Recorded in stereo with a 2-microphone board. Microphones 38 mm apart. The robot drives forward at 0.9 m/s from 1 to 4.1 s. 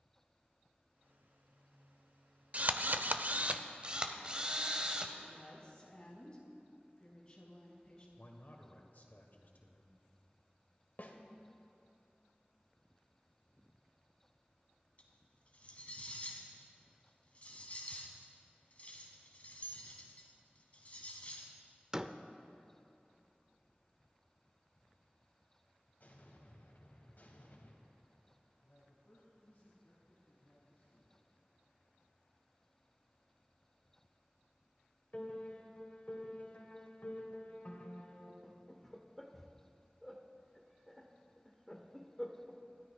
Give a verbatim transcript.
Yes, and favorite show occupation? Why not erect statues to him? Have the first pieces of breakfast His Majesty.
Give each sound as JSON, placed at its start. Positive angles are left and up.
{"t": 2.5, "sound": "a drill", "side_deg": -45, "distance_m": 0.8}
{"t": 5.3, "sound": "a woman speaking", "side_deg": 25, "distance_m": 4.0}
{"t": 8.2, "sound": "a man speaking", "side_deg": 50, "distance_m": 2.0}
{"t": 11.0, "sound": "a snare drum", "side_deg": 55, "distance_m": 1.5}
{"t": 15.0, "sound": "cutlery clinking", "side_deg": 40, "distance_m": 2.0}
{"t": 21.9, "sound": "a door slam", "side_deg": -20, "distance_m": 0.6}
{"t": 26.0, "sound": "an explosion", "side_deg": 55, "distance_m": 2.5}
{"t": 28.6, "sound": "a man speaking", "side_deg": 55, "distance_m": 3.0}
{"t": 35.1, "sound": "a piano", "side_deg": 35, "distance_m": 2.5}
{"t": 38.4, "sound": "laughter", "side_deg": 0, "distance_m": 0.9}